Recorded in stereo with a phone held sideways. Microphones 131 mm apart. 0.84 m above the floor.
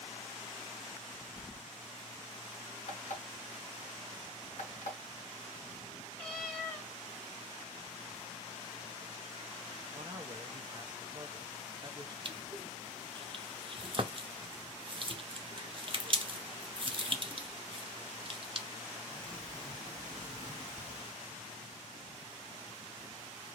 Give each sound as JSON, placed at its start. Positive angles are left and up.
{"t": 1.4, "sound": "keys jangling", "side_deg": 10, "distance_m": 0.5}
{"t": 2.9, "sound": "an alarm clock", "side_deg": 65, "distance_m": 2.5}
{"t": 6.2, "sound": "a cat meowing", "side_deg": 10, "distance_m": 2.5}
{"t": 9.9, "sound": "a man speaking", "side_deg": -35, "distance_m": 0.9}
{"t": 12.2, "sound": "crushing", "side_deg": -40, "distance_m": 0.9}
{"t": 19.1, "sound": "a sliding door", "side_deg": -35, "distance_m": 1.7}